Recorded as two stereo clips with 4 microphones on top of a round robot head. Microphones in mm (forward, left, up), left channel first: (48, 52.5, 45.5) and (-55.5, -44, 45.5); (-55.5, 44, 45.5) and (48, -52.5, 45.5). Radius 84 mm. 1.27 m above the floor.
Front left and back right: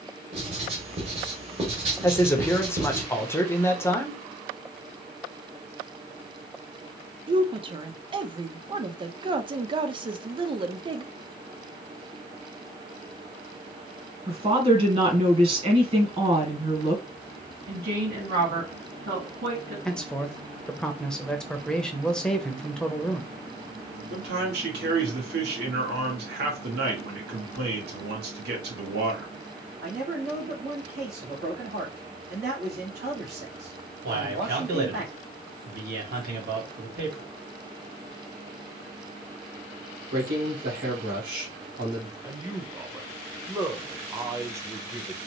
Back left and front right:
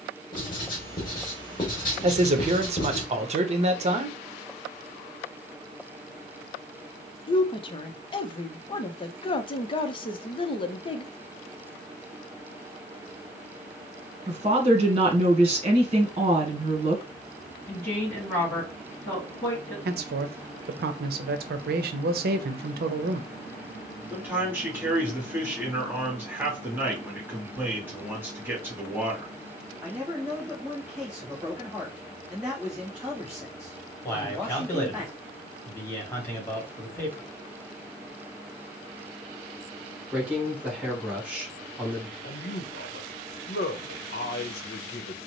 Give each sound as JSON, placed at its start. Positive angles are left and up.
{"t": 0.3, "sound": "writing", "azimuth_deg": -170, "distance_m": 1.2}
{"t": 2.0, "sound": "a man speaking", "azimuth_deg": -25, "distance_m": 0.7}
{"t": 7.3, "sound": "a woman speaking", "azimuth_deg": 180, "distance_m": 0.6}
{"t": 14.3, "sound": "a woman speaking", "azimuth_deg": -90, "distance_m": 1.4}
{"t": 17.7, "sound": "a woman speaking", "azimuth_deg": -145, "distance_m": 2.0}
{"t": 19.9, "sound": "a man speaking", "azimuth_deg": -40, "distance_m": 0.6}
{"t": 24.1, "sound": "a man speaking", "azimuth_deg": -120, "distance_m": 1.4}
{"t": 29.8, "sound": "a man speaking", "azimuth_deg": -125, "distance_m": 1.4}
{"t": 34.0, "sound": "a man speaking", "azimuth_deg": -150, "distance_m": 1.6}
{"t": 40.1, "sound": "a man speaking", "azimuth_deg": -125, "distance_m": 1.7}
{"t": 42.2, "sound": "a man speaking", "azimuth_deg": 150, "distance_m": 0.7}